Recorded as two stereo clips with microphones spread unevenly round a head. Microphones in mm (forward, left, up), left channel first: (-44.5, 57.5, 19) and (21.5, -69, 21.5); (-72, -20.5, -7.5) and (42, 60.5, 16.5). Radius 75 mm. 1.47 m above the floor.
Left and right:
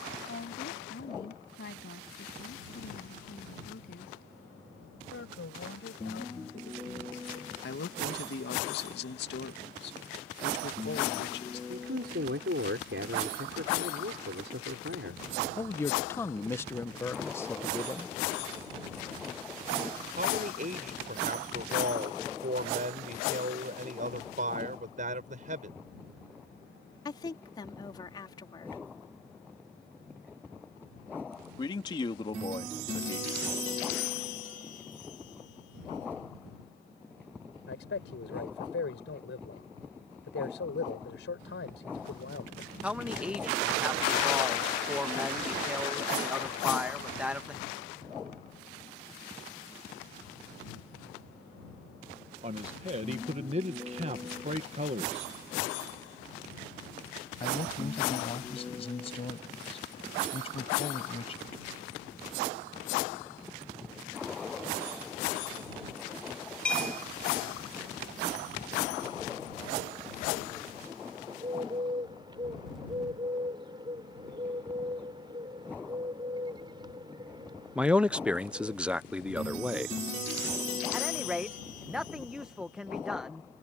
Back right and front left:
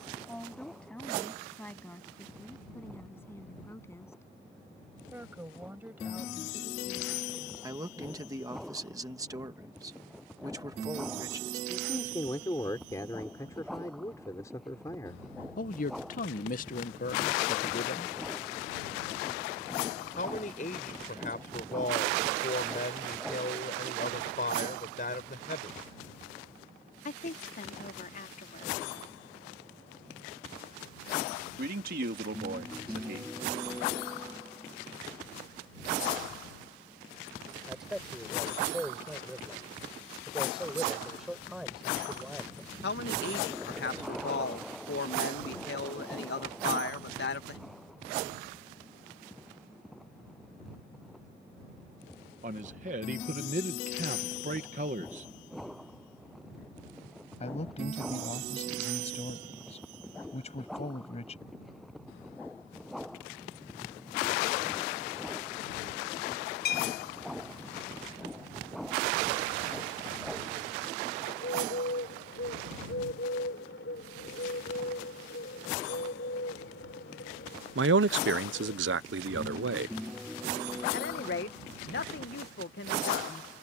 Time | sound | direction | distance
0.3 | a woman speaking | 130° left | ?
5.1 | a woman speaking | 110° left | ?
7.6 | a man speaking | 105° left | ?
11.7 | a man speaking | 70° right | ?
15.6 | a man speaking | 170° right | ?
20.2 | a man speaking | 100° right | ?
27.1 | a woman speaking | straight behind | ?
31.6 | a man speaking | 55° left | ?
37.7 | a man speaking | 120° left | ?
42.8 | a man speaking | 145° right | ?
52.4 | a man speaking | 10° right | ?
57.4 | a man speaking | 170° left | ?
66.7 | a bell | 160° right | ?
71.3 | a bird | 120° right | ?
77.8 | a man speaking | 20° left | ?
80.9 | a man speaking | 145° right | ?